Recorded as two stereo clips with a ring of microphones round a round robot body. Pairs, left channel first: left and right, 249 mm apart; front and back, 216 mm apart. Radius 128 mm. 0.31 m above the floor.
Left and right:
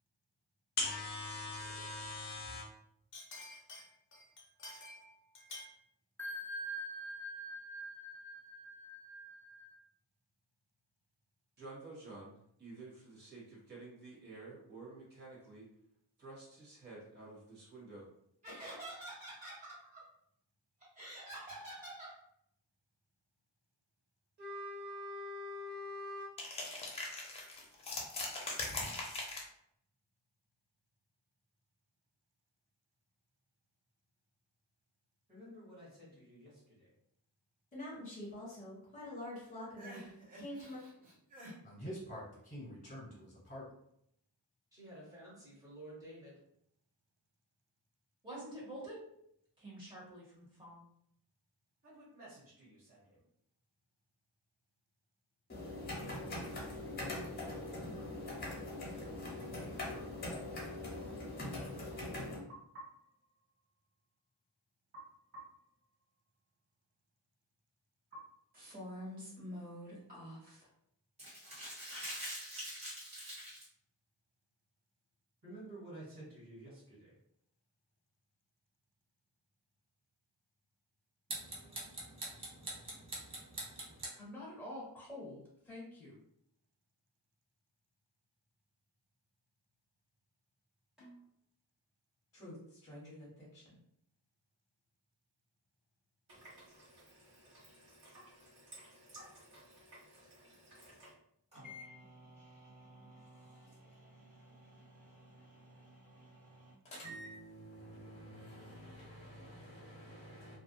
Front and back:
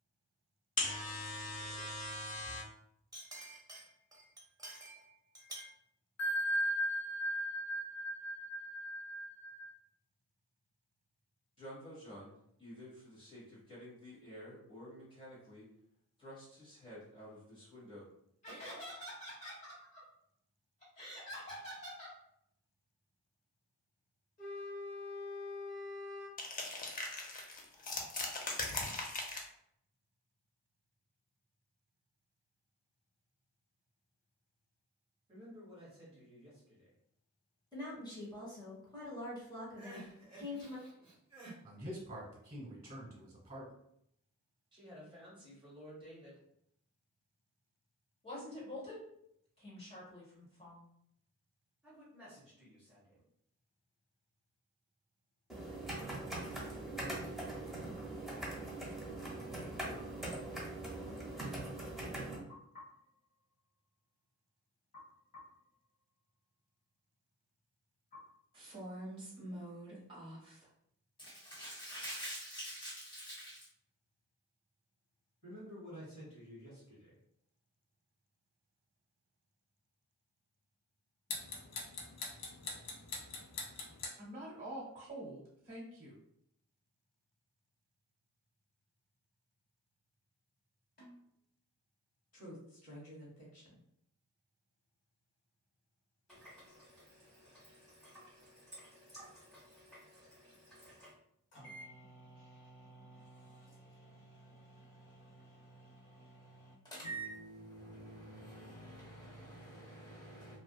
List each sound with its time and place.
0.8 s a buzzer: 45° left, 0.6 m
3.1 s a clink: 110° left, 0.9 m
6.2 s a bell: 5° left, 0.5 m
11.6 s a man speaking: 60° right, 1.2 m
18.4 s laughter: 45° right, 1.9 m
24.4 s a flute: 45° right, 0.6 m
26.4 s crushing: 30° left, 0.5 m
28.7 s whispering: 85° right, 1.5 m
35.3 s a man speaking: 125° right, 1.5 m
37.7 s a woman speaking: 55° left, 1.3 m
39.8 s crying: 125° right, 0.8 m
41.6 s a man speaking: 130° left, 1.3 m
44.7 s a woman speaking: 150° right, 1.0 m
48.2 s a woman speaking: 35° right, 1.1 m
51.8 s a man speaking: 95° right, 1.0 m
55.5 s typing on a keyboard: 90° left, 0.9 m
62.5 s knocking: 50° right, 1.9 m
68.5 s a woman speaking: 125° right, 1.2 m
71.2 s crumpling: 50° right, 1.4 m
75.4 s a man speaking: 60° right, 2.0 m
81.3 s ticking: 20° right, 0.5 m
84.2 s a woman speaking: 170° left, 0.9 m
91.0 s a snare drum: 5° right, 1.7 m
92.3 s a woman speaking: 15° left, 1.4 m
96.3 s a running tap: 90° right, 1.3 m
101.5 s a microwave: 30° right, 1.6 m
106.8 s a microwave: 50° left, 0.9 m